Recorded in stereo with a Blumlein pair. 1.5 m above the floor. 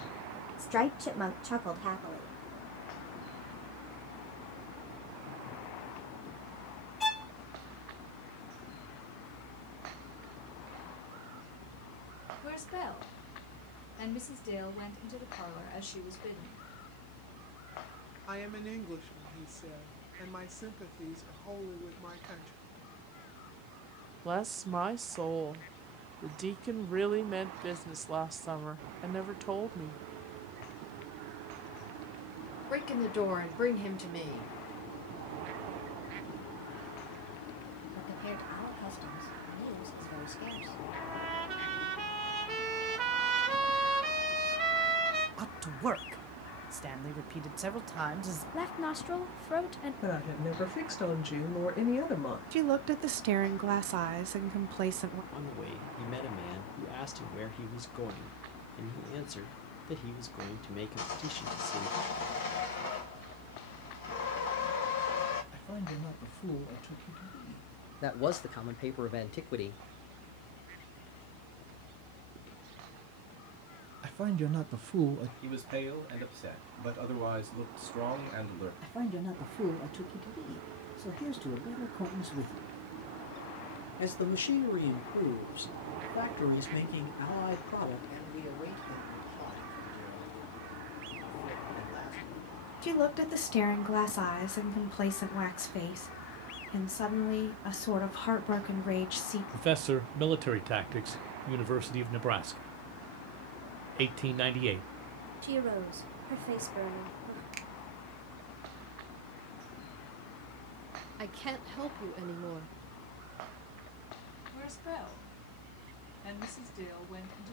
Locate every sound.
0.6 s a woman speaking: 40° left, 0.8 m; by 2.3 s 40° right, 1.6 m
7.0 s a violin: 5° left, 0.8 m
12.4 s a woman speaking: 50° left, 1.7 m
18.3 s a woman speaking: straight ahead, 1.3 m
24.2 s a woman speaking: 20° right, 0.5 m
32.7 s a woman speaking: 30° left, 1.8 m
38.0 s a woman speaking: 60° left, 1.1 m
40.9 s a trumpet: 25° right, 1.5 m
45.4 s a man speaking: 20° right, 0.6 m
48.5 s a woman speaking: 15° left, 0.6 m
50.0 s a woman speaking: 30° left, 1.3 m
52.5 s a woman speaking: 45° right, 0.5 m
55.3 s a man speaking: 30° left, 0.9 m
61.0 s sawing: 55° left, 1.7 m
65.5 s a man speaking: 25° left, 1.8 m
68.0 s a man speaking: 45° left, 0.5 m
74.0 s a man speaking: 40° right, 0.7 m
75.4 s a man speaking: 45° right, 1.4 m
78.8 s a man speaking: straight ahead, 1.3 m
84.0 s a man speaking: 70° left, 0.7 m
88.1 s a man speaking: 45° left, 2.0 m
92.8 s a woman speaking: 45° left, 1.4 m
99.5 s a man speaking: 40° right, 0.8 m
105.4 s a woman speaking: 65° right, 0.7 m
107.5 s a finger snap: 25° right, 0.6 m
111.2 s a woman speaking: 30° right, 0.7 m
114.5 s a woman speaking: 30° left, 2 m